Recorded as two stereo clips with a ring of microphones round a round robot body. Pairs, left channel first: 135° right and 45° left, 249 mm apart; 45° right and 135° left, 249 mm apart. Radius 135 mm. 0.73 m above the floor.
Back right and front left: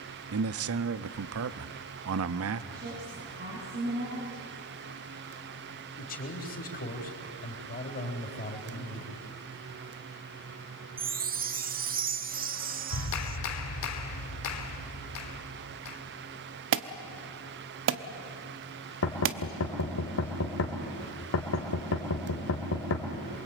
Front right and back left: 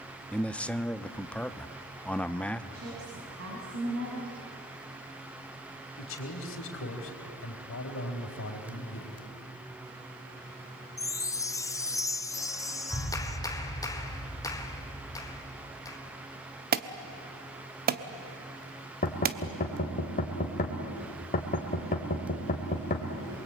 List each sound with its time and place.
0.3 s a man speaking: 40° left, 0.9 m
2.7 s a woman speaking: 100° left, 6.5 m
6.0 s a man speaking: 80° right, 4 m
11.0 s a chime: 25° left, 0.9 m
12.9 s a clap: 120° right, 2 m
16.7 s an alarm: 85° left, 1.1 m
19.0 s knocking: 100° right, 3 m